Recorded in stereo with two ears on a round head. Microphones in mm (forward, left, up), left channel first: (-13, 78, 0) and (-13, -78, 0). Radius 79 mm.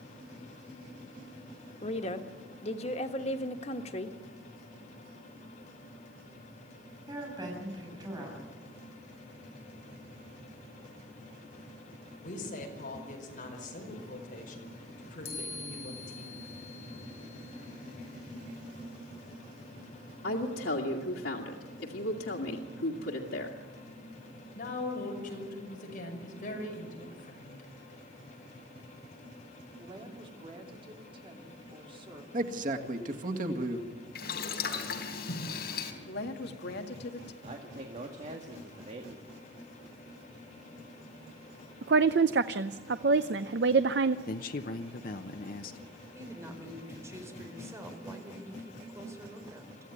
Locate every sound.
1.8 s a woman speaking: 35° left (ahead or behind), 1.4 m
7.1 s a woman speaking: 25° right (ahead or behind), 6 m
12.2 s a woman speaking: 50° left (ahead or behind), 5.5 m
15.2 s a chime: 40° left (ahead or behind), 7 m
20.2 s a woman speaking: 75° left (ahead or behind), 2 m
24.6 s a woman speaking: 50° left (ahead or behind), 6 m
29.8 s a woman speaking: 30° right (ahead or behind), 3.5 m
32.3 s a man speaking: 45° right (ahead or behind), 1.9 m
34.1 s boiling: 65° left (ahead or behind), 3.5 m
36.0 s a woman speaking: 70° left (ahead or behind), 2 m
37.4 s a man speaking: 40° right (ahead or behind), 1.8 m
41.8 s a woman speaking: 65° right (ahead or behind), 0.6 m
44.3 s a man speaking: 50° left (ahead or behind), 0.8 m
46.1 s a woman speaking: 15° right (ahead or behind), 4 m